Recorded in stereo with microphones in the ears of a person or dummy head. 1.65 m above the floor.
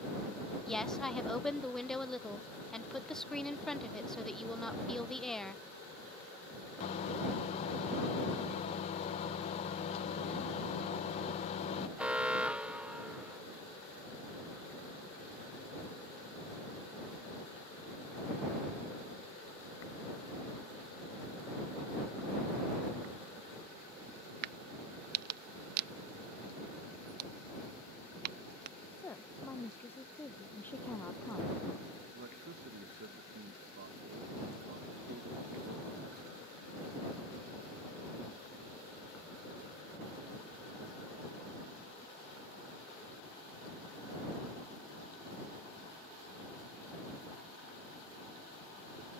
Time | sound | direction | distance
0.7 | a woman speaking | centre (ahead or behind) | ?
6.8 | a microwave | 45° left (ahead or behind) | ?
12.0 | an alarm | 5° right (ahead or behind) | ?
24.4 | a crack | 55° right (ahead or behind) | ?
28.9 | a woman speaking | 10° left (ahead or behind) | ?
32.1 | a man speaking | 55° right (ahead or behind) | ?